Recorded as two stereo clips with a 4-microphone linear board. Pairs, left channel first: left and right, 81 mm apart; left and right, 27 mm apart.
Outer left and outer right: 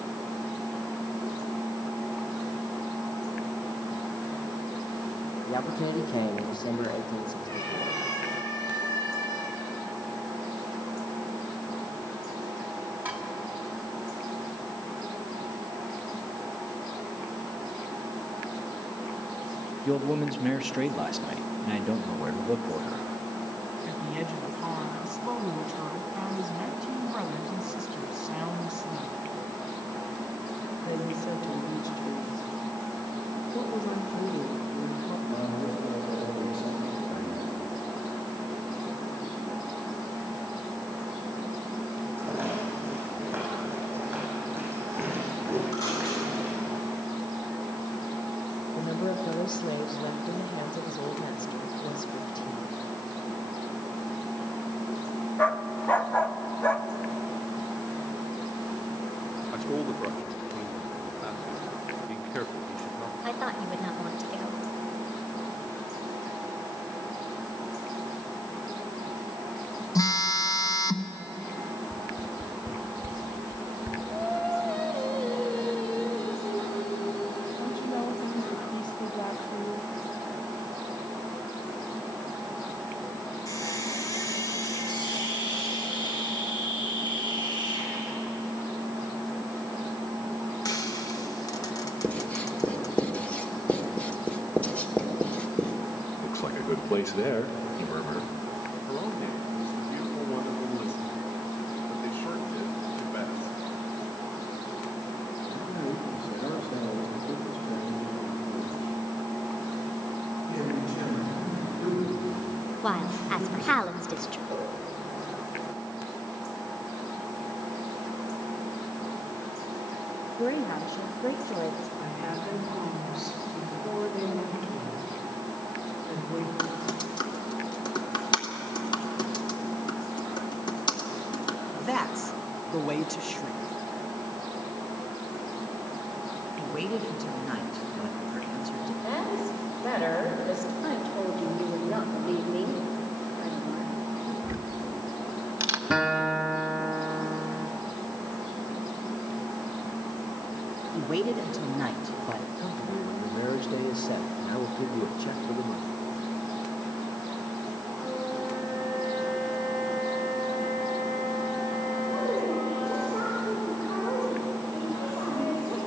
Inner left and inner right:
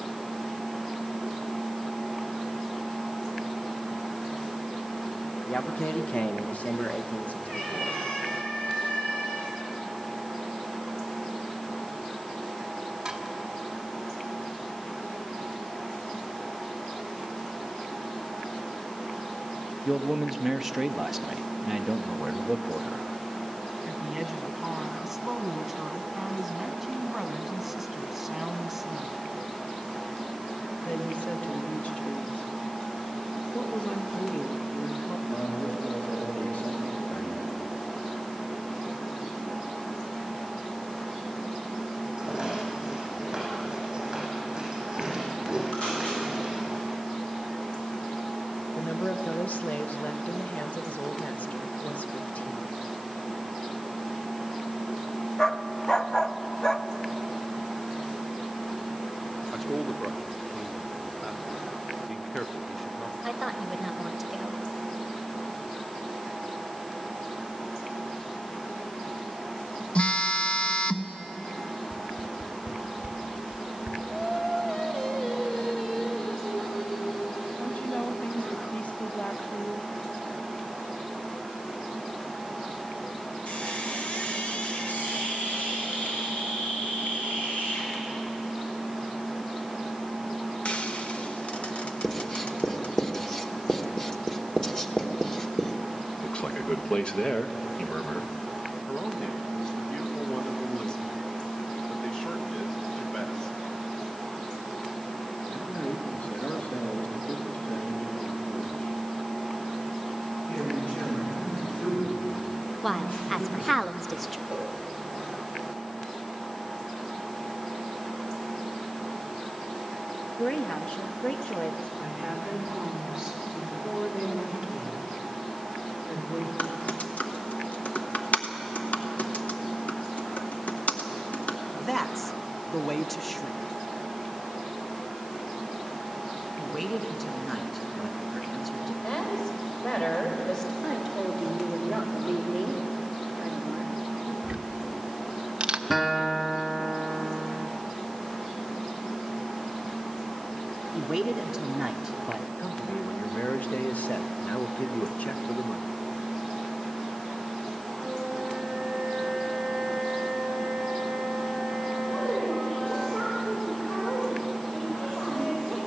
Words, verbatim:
The opportunity came in December eighteen sixty-four. The old woman's mare strayed last night, and I don't know where to look for her. At the edge of the pond, he slowly returned, found his nineteen brothers and sisters sound asleep. Then he said to the beech tree, "What was I thinking when I thought my life was going to be such a friend?" The number of fellow slaves left in the hands of his old master was fifteen. I stole the brushes to clean them from the pathway, being careful he should not... I thought you would not want to go. Don't you know him, the priestly black flute? Looks like a good place there, he murmured. Her own name was the beautiful one of Elizabeth, but they shortened it to Bess. That night, Sarah fell with a purple stag in her arms. Hearing children do. While, as for Hallam's district... Greyhound showed great joy this morning. I had them promise before they left me, and wait. That's the way to shrink. He waited until night, but her answer did. That's better. Just I told you you would not believe me, cried Mark. He waited until night, but... Come to me when your marriage day is set, and I will give you a check for the money.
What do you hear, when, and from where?
5.5 s a man speaking: 60° left (ahead or behind), 0.9 m
7.5 s a cat meowing: 40° left (ahead or behind), 5 m
13.1 s dishes clattering: 20° right (ahead or behind), 1.7 m
19.9 s a man speaking: 5° right (ahead or behind), 0.7 m
23.9 s a woman speaking: 10° right (ahead or behind), 1.2 m
30.8 s a woman speaking: 60° left (ahead or behind), 1.6 m
35.3 s a man speaking: 75° left (ahead or behind), 2.5 m
42.2 s a rattle: 30° right (ahead or behind), 8 m
45.7 s tape being pulled: 45° left (ahead or behind), 9 m
48.8 s a woman speaking: 70° left (ahead or behind), 1.1 m
55.4 s a dog barking: 20° left (ahead or behind), 0.7 m
59.5 s a man speaking: 5° left (ahead or behind), 0.8 m
63.2 s a woman speaking: 5° right (ahead or behind), 1.1 m
70.0 s a phone buzzing: 45° left (ahead or behind), 0.7 m
71.9 s a whoosh: 35° right (ahead or behind), 3 m
74.1 s singing: 20° left (ahead or behind), 2 m
77.6 s a woman speaking: 60° left (ahead or behind), 0.9 m
83.5 s a squeak: 45° left (ahead or behind), 1.4 m
84.9 s a hiss: 75° left (ahead or behind), 5.5 m
90.7 s frying: 50° left (ahead or behind), 1.1 m
92.0 s writing: 20° left (ahead or behind), 1.2 m
96.2 s a man speaking: 35° left (ahead or behind), 1.1 m
98.9 s a man speaking: 25° left (ahead or behind), 1.6 m
105.5 s a man speaking: 75° left (ahead or behind), 2.0 m
110.5 s a man speaking: 90° left, 10 m
112.8 s a woman speaking: 10° left (ahead or behind), 0.6 m
114.5 s a cowbell: 40° right (ahead or behind), 1.6 m
120.3 s a woman speaking: 45° left (ahead or behind), 1.0 m
122.0 s a woman speaking: 10° right (ahead or behind), 3.5 m
126.6 s typing on a keyboard: 70° left (ahead or behind), 1.1 m
131.7 s a man speaking: 5° left (ahead or behind), 0.7 m
136.6 s a man speaking: 5° left (ahead or behind), 2 m
139.0 s a woman speaking: 30° left (ahead or behind), 4 m
140.8 s a woman speaking: 10° left (ahead or behind), 3.5 m
144.4 s ticking: 35° right (ahead or behind), 1.0 m
145.9 s a guitar: 5° right (ahead or behind), 1.5 m
150.9 s a man speaking: centre (ahead or behind), 0.7 m
152.6 s a man speaking: 65° left (ahead or behind), 0.9 m
157.9 s a flute: 5° right (ahead or behind), 4.5 m
162.1 s a woman speaking: 40° left (ahead or behind), 5 m